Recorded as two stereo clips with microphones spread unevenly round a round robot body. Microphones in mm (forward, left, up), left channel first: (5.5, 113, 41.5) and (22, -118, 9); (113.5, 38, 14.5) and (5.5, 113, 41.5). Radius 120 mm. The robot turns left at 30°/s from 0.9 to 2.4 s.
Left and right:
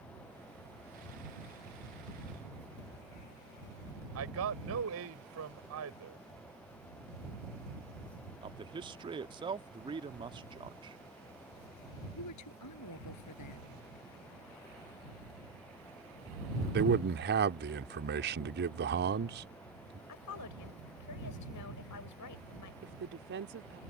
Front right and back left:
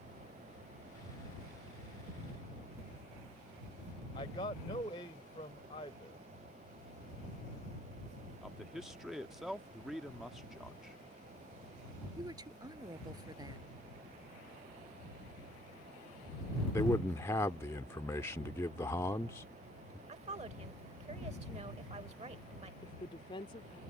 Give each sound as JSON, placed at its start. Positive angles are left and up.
{"t": 4.2, "sound": "a man speaking", "azimuth_deg": -95}
{"t": 8.4, "sound": "a man speaking", "azimuth_deg": -110}
{"t": 12.2, "sound": "a woman speaking", "azimuth_deg": 85}
{"t": 16.7, "sound": "a man speaking", "azimuth_deg": -95}
{"t": 20.1, "sound": "a woman speaking", "azimuth_deg": 105}
{"t": 22.8, "sound": "a woman speaking", "azimuth_deg": -75}